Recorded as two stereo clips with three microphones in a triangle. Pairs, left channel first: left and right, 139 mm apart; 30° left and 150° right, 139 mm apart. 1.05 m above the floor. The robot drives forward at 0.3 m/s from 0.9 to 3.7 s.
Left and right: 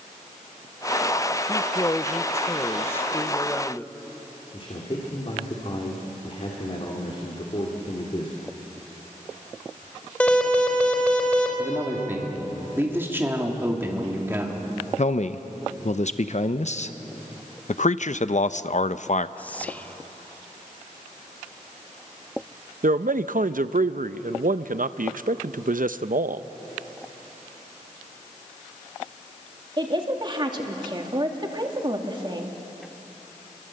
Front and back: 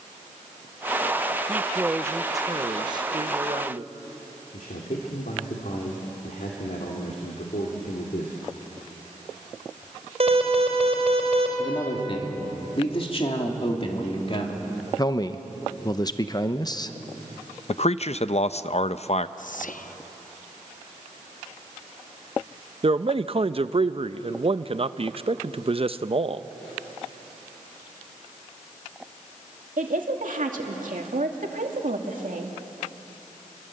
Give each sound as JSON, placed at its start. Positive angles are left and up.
{"t": 1.5, "sound": "a man speaking", "azimuth_deg": 135, "distance_m": 0.5}
{"t": 4.5, "sound": "a man speaking", "azimuth_deg": 45, "distance_m": 2.5}
{"t": 10.2, "sound": "an alarm", "azimuth_deg": 170, "distance_m": 3.5}
{"t": 11.6, "sound": "a man speaking", "azimuth_deg": -15, "distance_m": 3.0}
{"t": 15.0, "sound": "a man speaking", "azimuth_deg": 85, "distance_m": 0.7}
{"t": 17.7, "sound": "a man speaking", "azimuth_deg": 65, "distance_m": 0.5}
{"t": 19.4, "sound": "whispering", "azimuth_deg": 10, "distance_m": 0.6}
{"t": 22.8, "sound": "a man speaking", "azimuth_deg": -100, "distance_m": 0.6}
{"t": 29.8, "sound": "a woman speaking", "azimuth_deg": -145, "distance_m": 2.5}